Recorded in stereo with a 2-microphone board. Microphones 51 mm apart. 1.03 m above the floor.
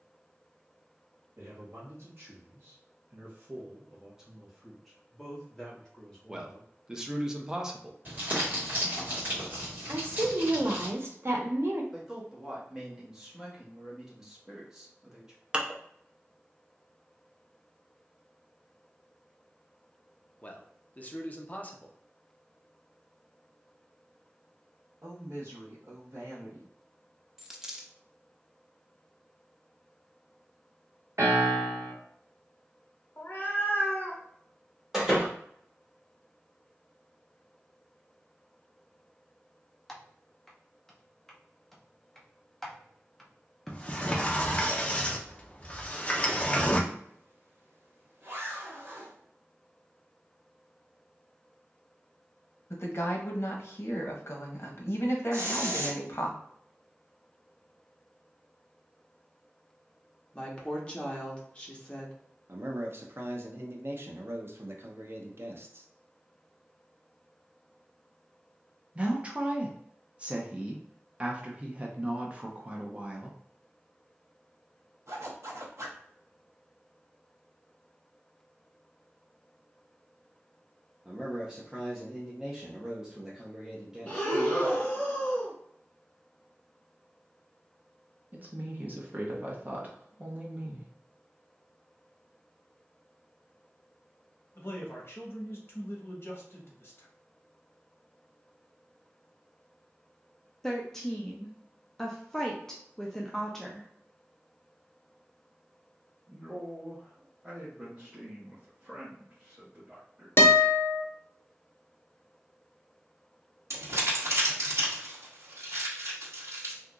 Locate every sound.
1.4 s a man speaking: 55° right (ahead or behind), 1.2 m; by 6.7 s 15° left (ahead or behind), 2.0 m
6.3 s a man speaking: 10° right (ahead or behind), 0.6 m
8.1 s crumpling: 35° right (ahead or behind), 1.8 m
9.9 s a woman speaking: 55° right (ahead or behind), 0.9 m
11.9 s a man speaking: 10° right (ahead or behind), 1.4 m
15.5 s dishes clattering: 20° right (ahead or behind), 0.5 m
20.4 s a man speaking: 30° left (ahead or behind), 0.6 m
25.0 s a woman speaking: 75° right (ahead or behind), 1.3 m
27.4 s a dropped coin: 10° right (ahead or behind), 0.5 m
31.2 s a piano: 90° right, 1.8 m
33.2 s a cat meowing: 30° left (ahead or behind), 0.8 m
34.9 s a door slam: 10° right (ahead or behind), 1.6 m
39.9 s typing on a keyboard: 5° left (ahead or behind), 0.7 m
43.7 s a sliding door: 25° left (ahead or behind), 0.6 m
46.9 s a zipper: 50° right (ahead or behind), 1.1 m
52.7 s a woman speaking: 55° left (ahead or behind), 0.9 m
55.3 s a hiss: 70° right (ahead or behind), 1.5 m
60.3 s a woman speaking: 20° left (ahead or behind), 1.0 m
62.5 s a man speaking: 50° right (ahead or behind), 0.7 m
69.0 s a woman speaking: 25° right (ahead or behind), 0.6 m
75.1 s a zipper: 75° right (ahead or behind), 1.0 m
81.0 s a man speaking: 10° right (ahead or behind), 0.7 m
84.1 s breathing: 20° left (ahead or behind), 1.6 m
88.3 s a woman speaking: 35° right (ahead or behind), 0.9 m
94.5 s a man speaking: 50° left (ahead or behind), 1.2 m
100.6 s a woman speaking: 10° left (ahead or behind), 0.5 m
106.3 s a man speaking: 20° right (ahead or behind), 1.2 m
110.4 s a guitar: 50° left (ahead or behind), 0.7 m
113.7 s crumpling: 65° right (ahead or behind), 1.6 m